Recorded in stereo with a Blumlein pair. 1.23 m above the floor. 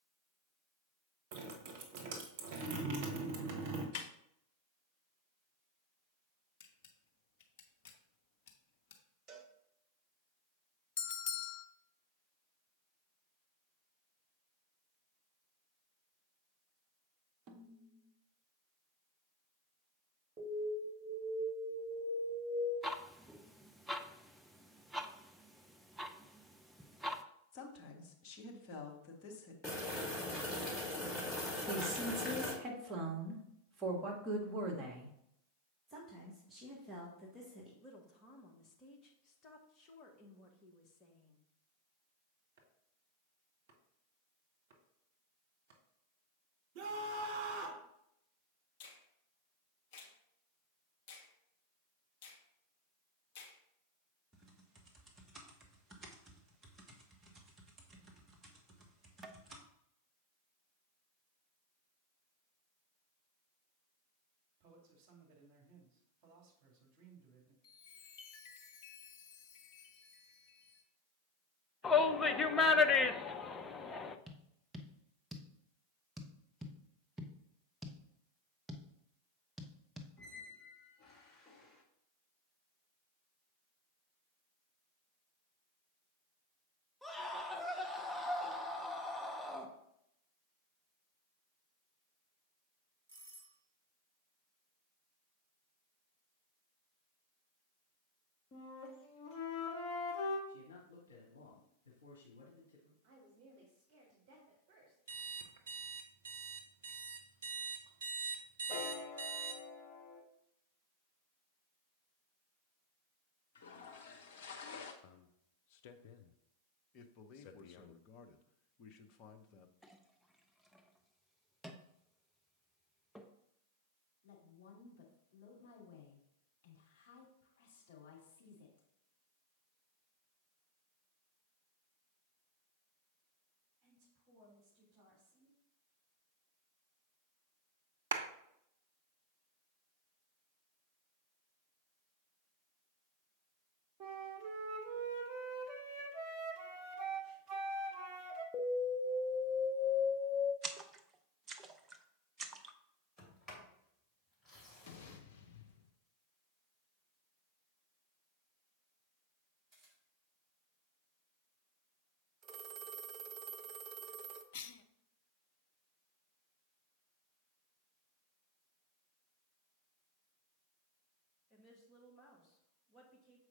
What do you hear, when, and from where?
1.3 s dripping: 45° right, 1.5 m
4.0 s a snare drum: 50° left, 0.7 m
6.6 s a camera shutter: 55° left, 1.2 m
9.3 s a cowbell: 25° right, 1.1 m
11.0 s a bell: 55° left, 0.8 m
17.5 s a snare drum: 30° right, 0.9 m
20.4 s an alarm: 35° right, 3 m
22.8 s ticking: 5° right, 0.6 m
27.5 s a woman speaking: 40° left, 1.7 m
29.6 s boiling: 5° left, 2.5 m
31.7 s a woman speaking: 25° right, 1.8 m
35.9 s a woman speaking: 15° right, 1.8 m
37.8 s a woman speaking: 25° left, 1.6 m
42.6 s chopping: 50° right, 1.6 m
46.8 s a scream: 40° right, 3 m
48.8 s a finger snap: 45° left, 2 m
54.3 s typing on a keyboard: 15° right, 1.4 m
59.2 s tapping: 20° right, 0.7 m
64.6 s a man speaking: 35° right, 2.5 m
67.6 s a chime: 40° left, 0.9 m
71.8 s a shout: 20° left, 0.6 m
74.3 s tapping: 10° right, 1.0 m
80.2 s a squeak: 15° left, 1.4 m
87.0 s a scream: straight ahead, 1.9 m
93.1 s a doorbell: 70° right, 1.1 m
98.5 s a flute: 35° left, 1.8 m
100.5 s a man speaking: 70° left, 1.3 m
103.0 s a woman speaking: 40° right, 2 m
105.1 s an alarm clock: 60° right, 1.0 m
108.7 s a piano: 35° left, 1.6 m
113.5 s a toilet flushing: 55° left, 1.0 m
115.0 s a man speaking: 50° left, 0.7 m
116.9 s a man speaking: 35° left, 0.9 m
119.8 s a clink: 5° right, 0.8 m
124.2 s a woman speaking: 55° left, 2.5 m
133.8 s a woman speaking: 30° right, 4.5 m
138.1 s a clap: 65° right, 0.6 m
144.0 s a flute: 30° right, 1.5 m
148.5 s an alarm: 40° left, 0.8 m
150.6 s a splash: 20° right, 0.6 m
153.2 s a sliding door: 10° left, 2.5 m
154.9 s an explosion: 60° left, 0.7 m
159.7 s a camera shutter: 10° right, 4.5 m
162.4 s a phone ringing: 25° right, 0.7 m
164.5 s a cough: 55° left, 0.6 m
171.5 s a woman speaking: 10° left, 2.5 m